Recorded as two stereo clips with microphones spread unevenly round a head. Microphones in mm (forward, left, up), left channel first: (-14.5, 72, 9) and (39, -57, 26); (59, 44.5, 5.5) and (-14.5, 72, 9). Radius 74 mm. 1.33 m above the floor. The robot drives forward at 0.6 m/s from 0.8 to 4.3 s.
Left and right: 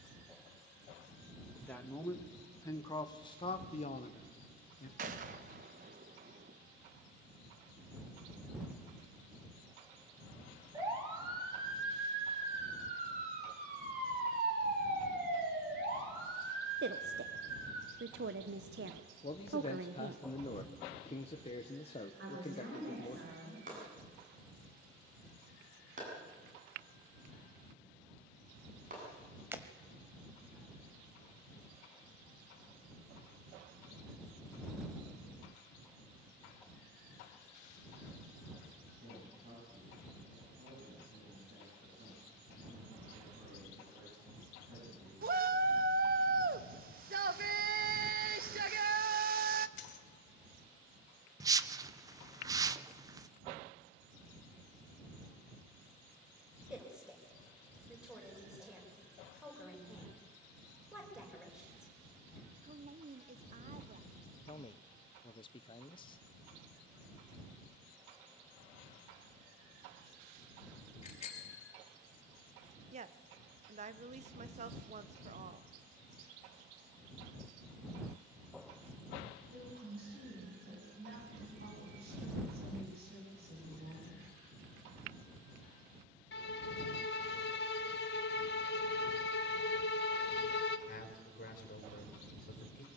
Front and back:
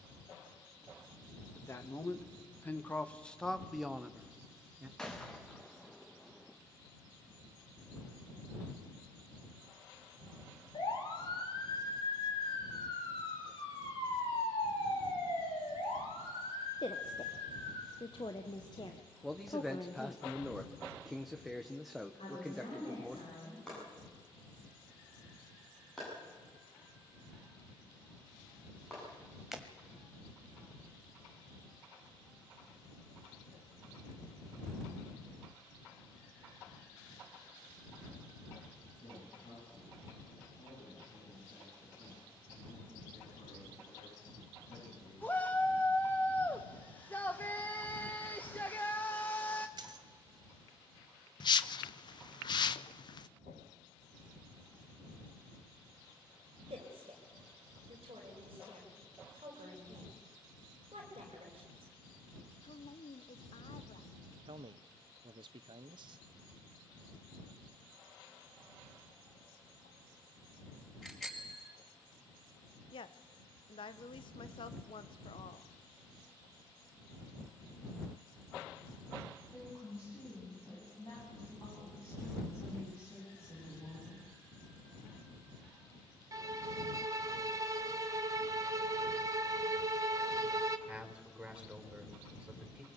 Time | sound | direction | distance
1.5 | a man speaking | 30° left | 2 m
5.0 | a gunshot | 110° right | 1.3 m
10.7 | a siren | straight ahead | 4 m
16.8 | a woman speaking | 75° right | 0.8 m
19.2 | a man speaking | 70° left | 1.2 m
22.2 | a woman speaking | 65° right | 6 m
23.7 | chopping | 110° right | 8.5 m
29.5 | breaking glass | 120° right | 1.3 m
39.0 | a man speaking | 50° right | 9.5 m
45.2 | a shout | 100° right | 1.1 m
49.8 | a dropped coin | 150° left | 1.9 m
51.4 | a whoosh | straight ahead | 0.8 m
56.7 | a woman speaking | 150° right | 5.5 m
62.6 | a woman speaking | 25° right | 0.7 m
64.5 | a man speaking | 160° left | 0.6 m
71.0 | a bicycle bell | 65° left | 4.5 m
72.9 | a woman speaking | 25° right | 1.0 m
79.5 | a woman speaking | 90° right | 7.5 m
86.3 | a violin | 125° left | 1.1 m
90.9 | a man speaking | 85° left | 4 m